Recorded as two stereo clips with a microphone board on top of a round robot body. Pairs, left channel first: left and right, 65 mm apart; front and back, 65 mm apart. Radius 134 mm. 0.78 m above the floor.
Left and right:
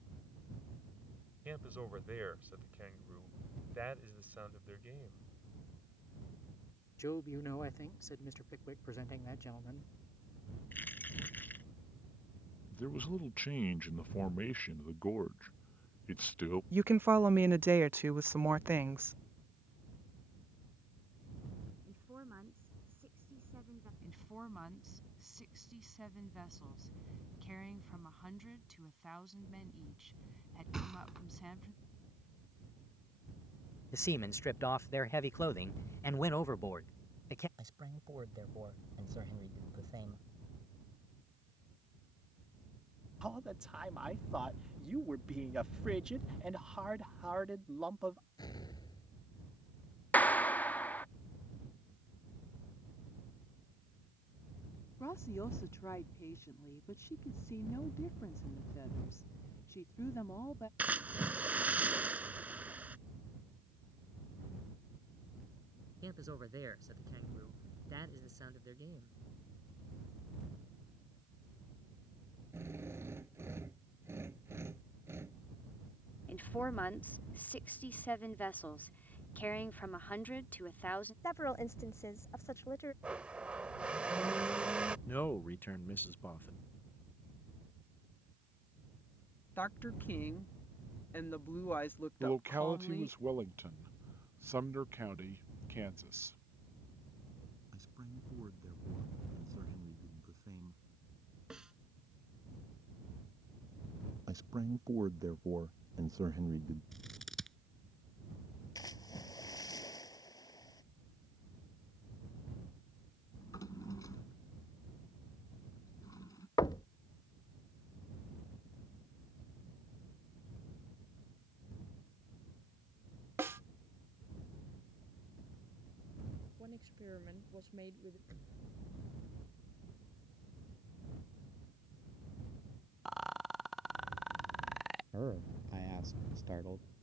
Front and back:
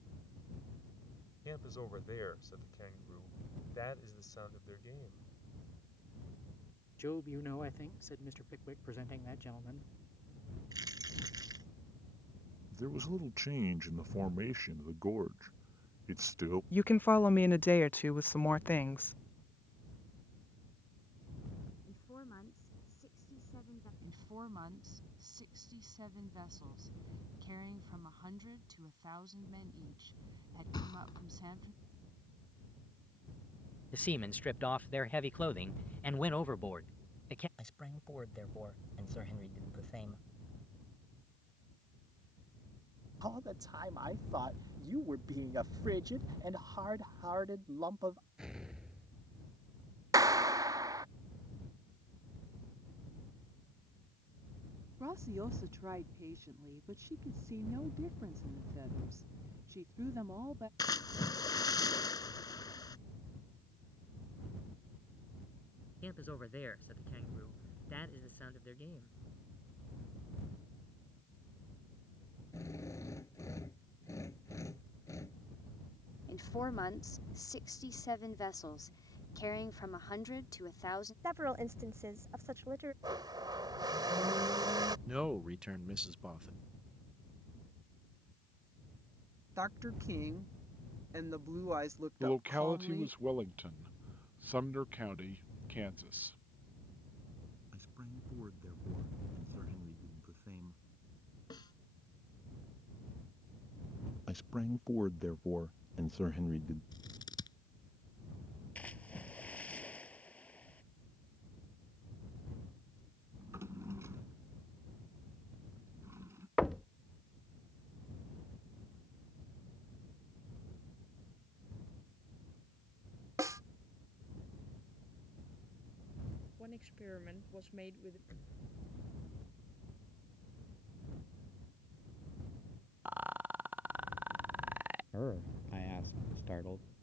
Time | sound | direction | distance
1.4 | a man speaking | 25° right | ?
7.0 | a man speaking | 50° left | ?
10.7 | keys jangling | 155° left | ?
12.7 | a man speaking | 155° left | ?
16.7 | a woman speaking | 50° right | ?
21.8 | a woman speaking | 35° right | ?
24.0 | a woman speaking | 175° right | ?
30.7 | a thud | 5° right | ?
33.9 | a man speaking | 60° left | ?
37.6 | a man speaking | 80° right | ?
43.2 | a man speaking | 170° right | ?
48.4 | an explosion | 100° left | ?
50.1 | a clap | 155° left | ?
55.0 | a woman speaking | 135° left | ?
60.8 | a splash | 20° right | ?
66.0 | a man speaking | 65° right | ?
72.5 | a drill | 40° right | ?
76.3 | a woman speaking | 30° left | ?
81.2 | a woman speaking | 135° left | ?
83.0 | a blender | 165° right | ?
85.1 | a man speaking | 115° left | ?
89.6 | a woman speaking | 145° left | ?
92.2 | a man speaking | 120° right | ?
97.7 | a man speaking | 125° right | ?
101.5 | a snare drum | 10° right | ?
104.3 | a man speaking | 85° right | ?
106.9 | scissors | 5° left | ?
108.8 | a splash | 70° left | ?
113.4 | a drawer | 130° left | ?
116.6 | knocking | 90° left | ?
123.4 | a snare drum | 140° right | ?
126.6 | a woman speaking | 100° right | ?
128.3 | an explosion | 50° right | ?
133.1 | a rattle | 175° right | ?
135.1 | a man speaking | 60° right | ?